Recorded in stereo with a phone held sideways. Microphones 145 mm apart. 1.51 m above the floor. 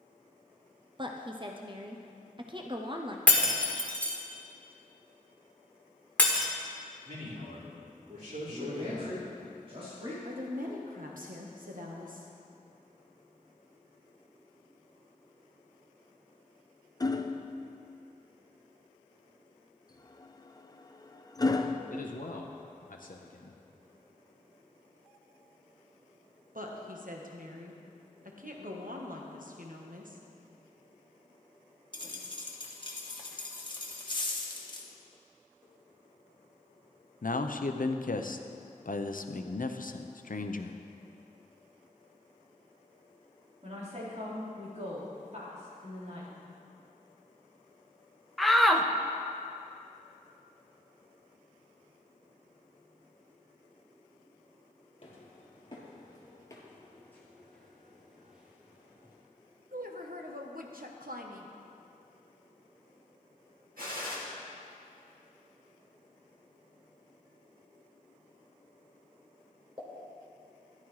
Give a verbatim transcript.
But, he said to Mary, I can't go on like this. Minnie, however, was so sure of answer. Just free. Are there many crabs here? Said Alice. It is well, I said again. But, he said to Mary, I can't go on like this, you know, miss. Now she had been kissed by this magnificent stranger. When I say come, we go fast in the night. Ah! Who ever heard of a woodchuck climbing?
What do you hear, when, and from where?
1.0 s a woman speaking: 35° right (ahead or behind), 0.6 m
3.3 s breaking glass: 10° left (ahead or behind), 1.3 m
7.0 s a man speaking: 80° right, 4.5 m
8.5 s a man speaking: 40° right (ahead or behind), 4 m
10.2 s a woman speaking: 70° right (ahead or behind), 1.1 m
17.0 s hammering: 25° left (ahead or behind), 0.5 m
21.9 s a man speaking: 70° left (ahead or behind), 0.7 m
26.6 s a woman speaking: 70° right (ahead or behind), 1.1 m
31.9 s a dropped coin: 30° left (ahead or behind), 1.1 m
37.2 s a man speaking: 70° left (ahead or behind), 0.6 m
43.6 s a woman speaking: 50° right (ahead or behind), 4 m
48.4 s a shout: centre (ahead or behind), 0.7 m
55.0 s footsteps: 40° left (ahead or behind), 2.5 m; by 59.2 s 15° right (ahead or behind), 2.5 m
59.7 s a woman speaking: 80° right, 1.0 m
63.8 s a gunshot: 80° right, 2 m
69.8 s a pop: 35° right (ahead or behind), 2.0 m